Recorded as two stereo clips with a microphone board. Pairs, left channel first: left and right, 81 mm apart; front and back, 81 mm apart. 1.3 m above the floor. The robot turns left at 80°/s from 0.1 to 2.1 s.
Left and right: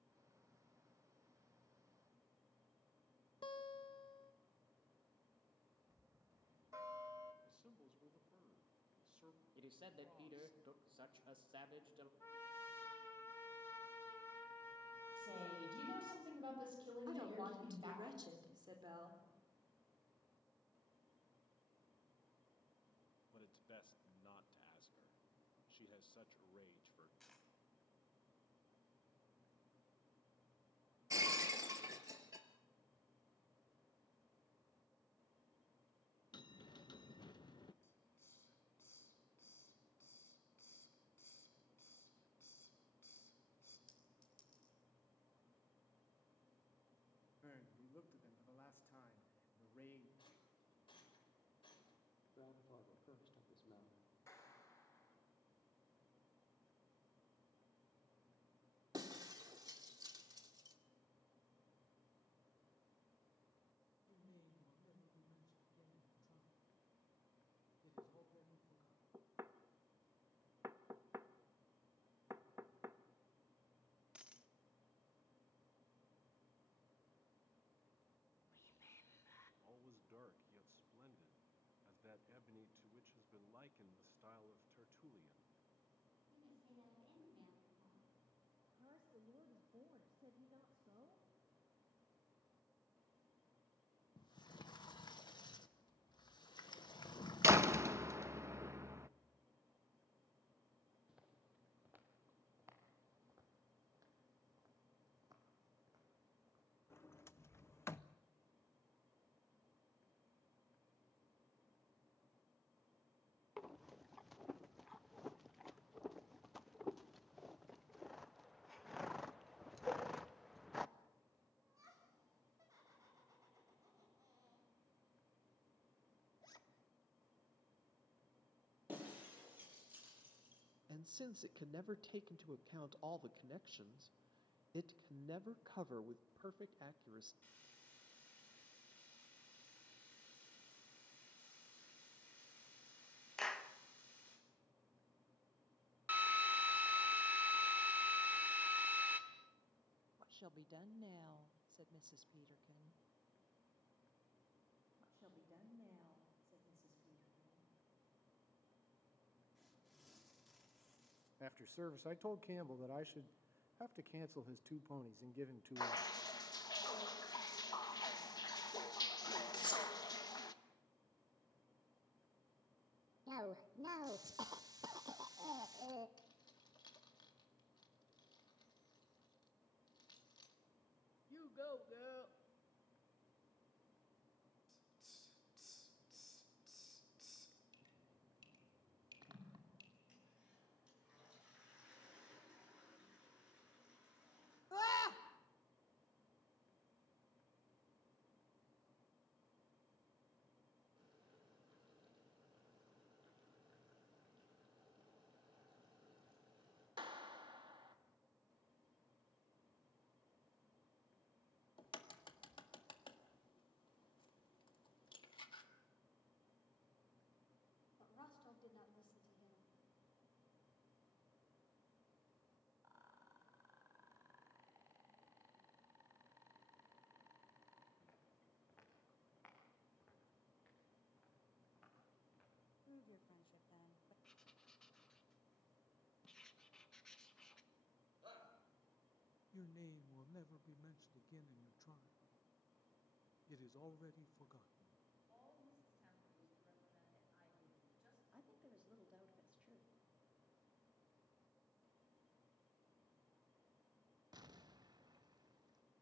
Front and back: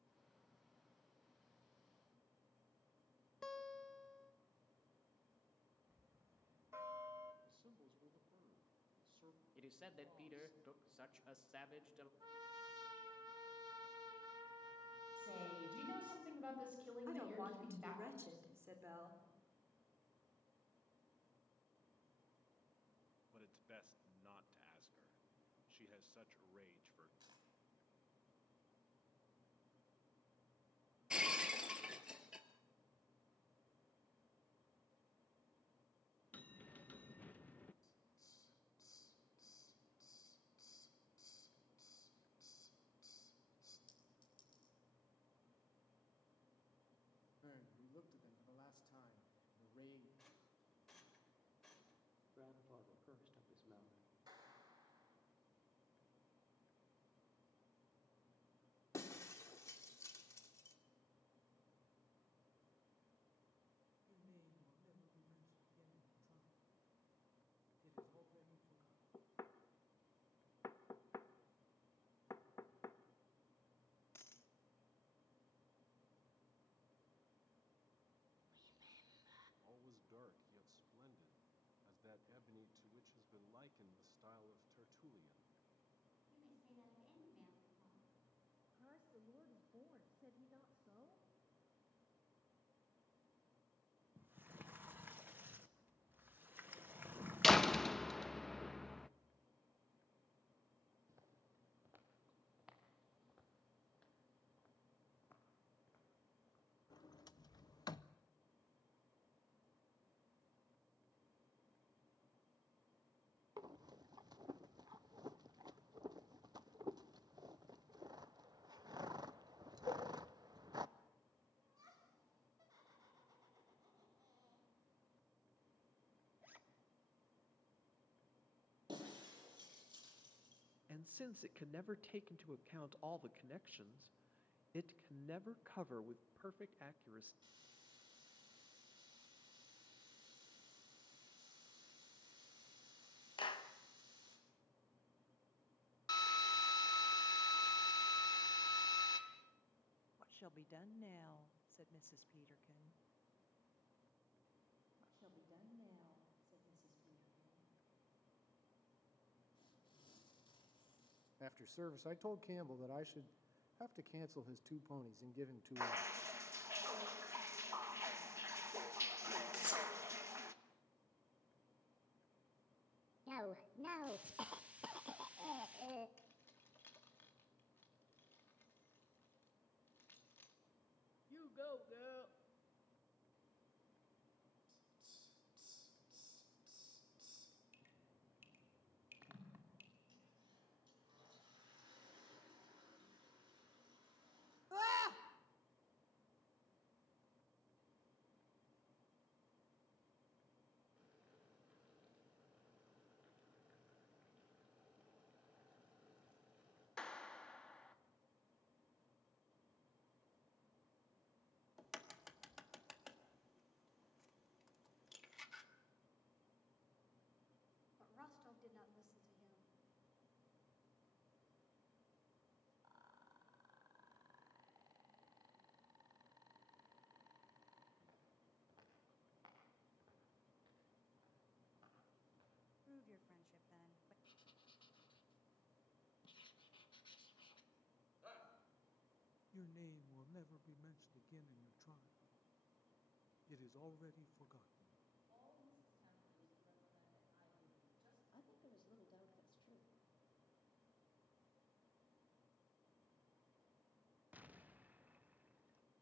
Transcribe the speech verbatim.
Symbols were the birds. It is said that Peter took such a savage delight. Say, do you know something about this killing? I don't want him to be wretched, said Belle. But it's best not to ask her. She has such a rage for... We looked at them for the last time. The rage. Grandfather pursed up his mouth. Your name will never be mentioned again in the trial. It is already forgotten. All was dark yet splendid, as that ebony to which has been likened the style of Tertullian. Heard the Lord is born, said he not so? And since it can never take into account all the connections, it can never cover with perfect accuracy. What shall be done now? Said Missus Peterkin. What shall be done now? Said Missus Peterkin. After service, I told Campbell that I should have to cancel his two ponies and give him two hours. No, no. You go, girl. Roscoe did not listen to him. Prove your friendship then. But your name will never be mentioned again in your trial. It is already forgotten. All Missus Hatherley's represented, I believe, just... I think there is little doubt of its truth.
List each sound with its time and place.
3.4 s a guitar: 85° left, 1.4 m
5.9 s a bell: 130° right, 1.7 m
7.4 s a man speaking: 170° right, 1.9 m
9.6 s a man speaking: 100° right, 1.9 m
12.2 s a trumpet: 150° left, 3 m
15.2 s a woman speaking: 105° right, 6.5 m
17.1 s a woman speaking: 120° right, 4 m
23.3 s a man speaking: 105° left, 0.9 m
27.2 s a dropped coin: 175° left, 2 m
31.1 s breaking glass: 105° right, 1.7 m
36.3 s a bell: 70° left, 0.7 m
37.8 s a hiss: 35° left, 1.9 m
43.9 s a clink: 10° left, 3.5 m
47.4 s a man speaking: 25° left, 2.5 m
50.2 s a rattle: 85° left, 6.5 m
52.4 s a woman speaking: 105° left, 3 m
54.3 s a clap: 145° left, 6.5 m
58.9 s breaking glass: 55° right, 2.0 m
64.1 s a man speaking: 125° left, 5.5 m
68.0 s knocking: 45° right, 0.8 m
74.2 s a dropped coin: 25° right, 0.9 m
78.2 s whispering: 145° left, 1.4 m
79.6 s a man speaking: 145° right, 0.9 m
86.3 s a woman speaking: 100° right, 9 m
88.7 s a woman speaking: 105° right, 2 m
94.2 s a sliding door: 115° left, 0.9 m
97.4 s a door slam: 85° right, 0.5 m
101.1 s footsteps: 165° right, 1.7 m; by 106.7 s 55° right, 3 m
106.9 s a sliding door: 35° left, 0.5 m
113.6 s breathing: straight behind, 0.6 m
119.9 s a cowbell: 5° left, 1.9 m
121.6 s laughter: 140° right, 8.5 m
126.4 s a zipper: 115° left, 1.2 m
128.9 s breaking glass: 160° right, 7.5 m
130.9 s a man speaking: 110° right, 0.7 m
137.4 s frying: 160° left, 4.5 m
143.4 s a clap: 5° left, 1.3 m
146.1 s a drill: 25° right, 1.6 m
150.2 s a woman speaking: 65° right, 0.6 m
155.0 s a woman speaking: 145° right, 2.5 m
159.6 s tearing paper: straight ahead, 2.5 m
161.4 s a man speaking: 140° right, 0.7 m
165.8 s dripping: 125° left, 0.9 m
169.5 s cutlery clinking: 105° left, 1.3 m
173.3 s a cough: 110° right, 0.7 m
176.2 s keys jangling: 65° left, 1.9 m
181.3 s a child speaking: 50° left, 0.9 m
184.7 s a hiss: straight behind, 3 m
187.7 s dripping: 115° right, 2.5 m
190.1 s a toilet flushing: 170° right, 9 m
194.7 s a scream: 130° left, 1.4 m
201.0 s boiling: 105° right, 8 m
207.0 s a clap: 80° right, 1.5 m
211.8 s a crack: 95° left, 1.5 m
218.0 s a woman speaking: 100° left, 4 m
222.8 s a rattle: 145° right, 3 m
228.0 s footsteps: 155° left, 5.5 m; by 232.5 s 175° left, 8 m
232.9 s a woman speaking: 95° left, 1.2 m
234.2 s writing: 5° left, 1.4 m
238.2 s a shout: 110° right, 4.5 m
239.5 s a man speaking: 50° left, 0.7 m
245.3 s a woman speaking: 170° right, 9 m
248.3 s a woman speaking: 15° right, 2.5 m
254.3 s an explosion: 110° right, 0.5 m